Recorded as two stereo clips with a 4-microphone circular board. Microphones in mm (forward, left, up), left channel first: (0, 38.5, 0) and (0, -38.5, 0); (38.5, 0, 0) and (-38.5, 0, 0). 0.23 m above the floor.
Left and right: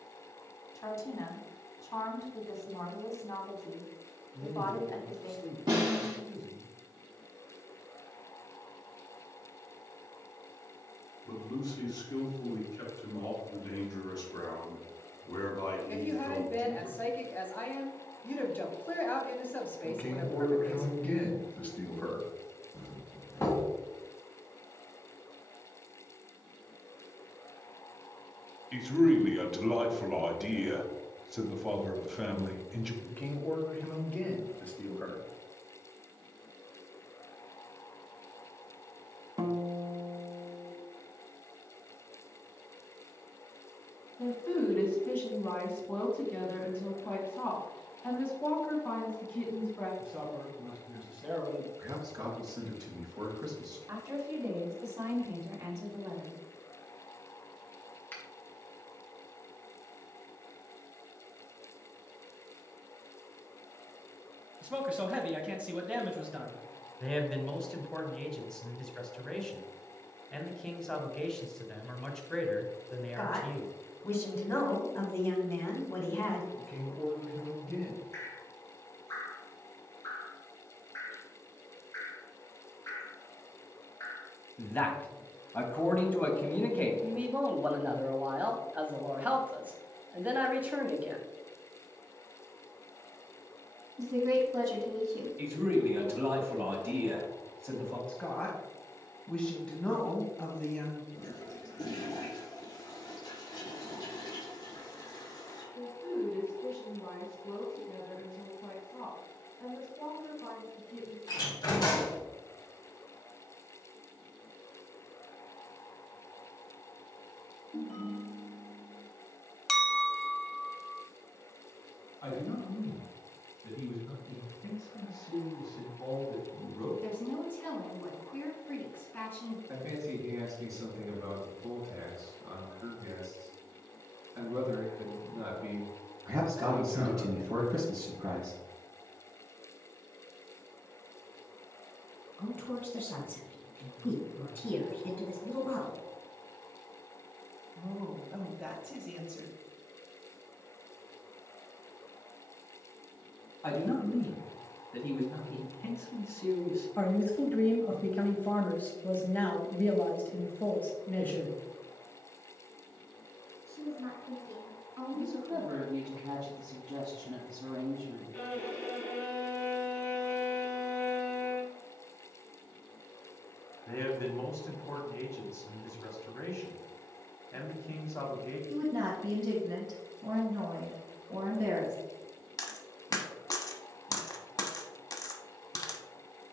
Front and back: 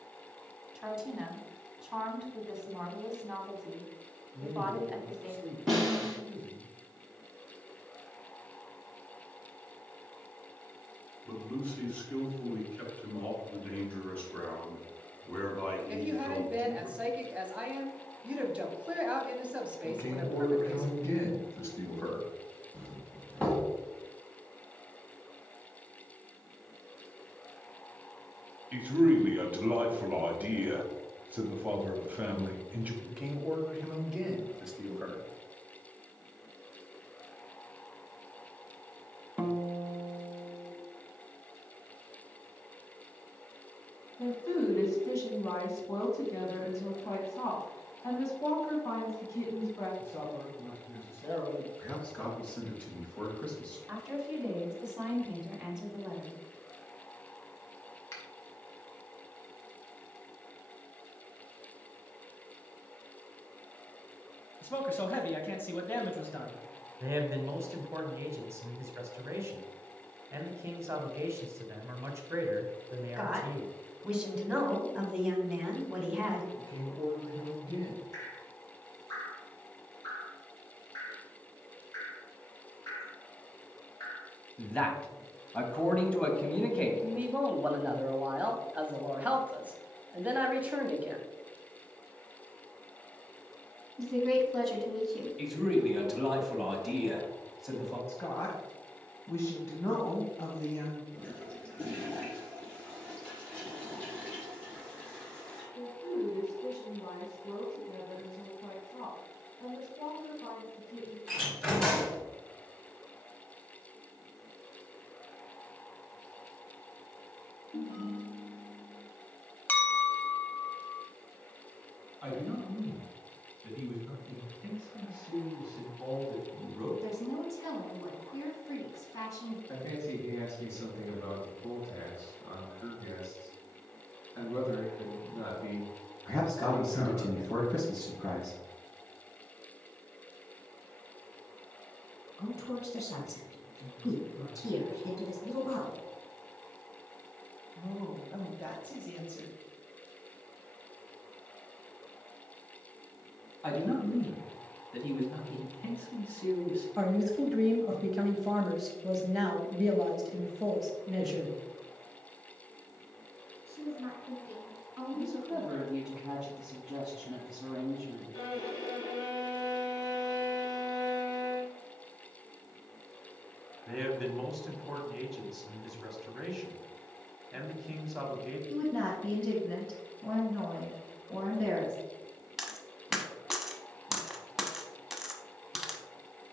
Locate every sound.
0.8 s a woman speaking: 100° left, 1.3 m
4.3 s a man speaking: 160° right, 1.0 m
5.7 s a snare drum: 85° right, 3 m
11.2 s a man speaking: 70° left, 2.5 m
15.9 s a woman speaking: 125° left, 1.1 m
19.8 s a man speaking: 35° left, 1.6 m
22.7 s a doorbell: 65° left, 2.5 m
28.7 s a man speaking: 170° right, 1.0 m
33.0 s a man speaking: 110° left, 1.2 m
39.4 s a guitar: 110° right, 0.6 m
44.2 s a woman speaking: 35° left, 2 m
50.0 s a man speaking: 25° right, 1.6 m
51.8 s a man speaking: 70° right, 2.5 m
53.9 s a woman speaking: 105° right, 2 m
58.1 s a finger snap: 35° left, 1.6 m
64.6 s a man speaking: 30° right, 1.1 m
67.0 s a man speaking: 170° left, 1.1 m
73.2 s a woman speaking: 110° left, 1.6 m
76.5 s a man speaking: 10° left, 3 m
78.1 s dripping: 45° left, 3 m
84.6 s a man speaking: 60° left, 1.2 m
87.0 s a man speaking: 130° right, 1.0 m
94.0 s a woman speaking: 85° right, 1.9 m
95.4 s a man speaking: 95° right, 1.7 m
98.1 s a woman speaking: 25° left, 1.2 m
101.1 s a toilet flushing: 75° left, 3 m
105.8 s a woman speaking: 30° left, 2.5 m
111.3 s a door slam: 80° left, 2.5 m
117.7 s a ringtone: 10° left, 2.5 m
119.7 s a clink: 10° left, 0.7 m
122.2 s a man speaking: 90° left, 2.5 m
127.0 s a woman speaking: 30° left, 3 m
129.7 s a man speaking: 50° right, 3 m
136.2 s a man speaking: 55° right, 2.5 m
142.4 s a woman speaking: 30° left, 2.5 m
147.8 s a woman speaking: 35° right, 1.6 m
153.6 s a man speaking: 55° left, 1.9 m
157.0 s a woman speaking: 95° left, 1.0 m
163.7 s a woman speaking: 125° right, 2.5 m
165.1 s a woman speaking: 95° right, 1.8 m
168.3 s a violin: 30° left, 2.5 m
173.9 s a man speaking: 90° left, 1.4 m
178.7 s a woman speaking: 75° right, 3 m
182.6 s a dropped coin: 95° left, 0.9 m